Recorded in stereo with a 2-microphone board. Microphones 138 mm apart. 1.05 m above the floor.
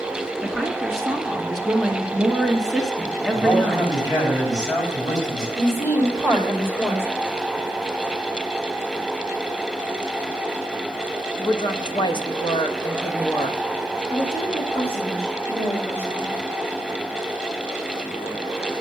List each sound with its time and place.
0.4 s a woman speaking: centre (ahead or behind), 2.5 m
3.3 s a man speaking: 25° left (ahead or behind), 7 m
5.6 s a woman speaking: 20° left (ahead or behind), 3 m
11.4 s a woman speaking: 30° left (ahead or behind), 1.2 m
14.1 s a woman speaking: 60° left (ahead or behind), 6 m